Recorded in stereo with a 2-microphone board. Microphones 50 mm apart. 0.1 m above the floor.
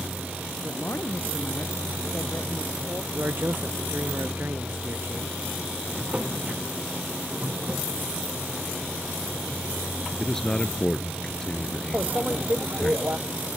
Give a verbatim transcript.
Good morning, Mister Mother, said Reverend Lord Joseph, the dreamer of dreams, dear Chief. It is not important, continued the angel. Oh, someone did do it last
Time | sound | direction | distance
0.6 | a man speaking | 50° left (ahead or behind) | ?
3.1 | a man speaking | 50° right (ahead or behind) | ?
5.9 | a drawer | 25° right (ahead or behind) | ?
10.2 | a man speaking | 15° left (ahead or behind) | ?
11.9 | a microwave | 35° right (ahead or behind) | ?